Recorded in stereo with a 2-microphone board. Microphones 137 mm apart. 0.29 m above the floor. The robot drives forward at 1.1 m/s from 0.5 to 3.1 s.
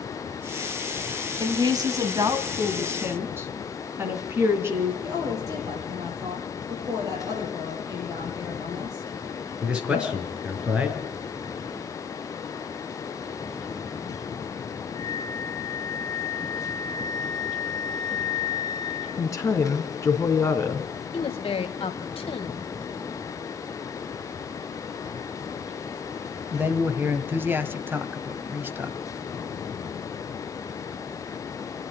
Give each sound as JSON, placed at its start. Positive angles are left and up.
{"t": 1.4, "sound": "a woman speaking", "side_deg": -35, "distance_m": 1.6}
{"t": 5.0, "sound": "a woman speaking", "side_deg": -25, "distance_m": 8.5}
{"t": 9.6, "sound": "a man speaking", "side_deg": -5, "distance_m": 5.0}
{"t": 14.9, "sound": "a flute", "side_deg": -65, "distance_m": 4.5}
{"t": 19.2, "sound": "a woman speaking", "side_deg": 25, "distance_m": 3.5}
{"t": 21.1, "sound": "a woman speaking", "side_deg": 45, "distance_m": 1.7}
{"t": 26.5, "sound": "a man speaking", "side_deg": -15, "distance_m": 1.4}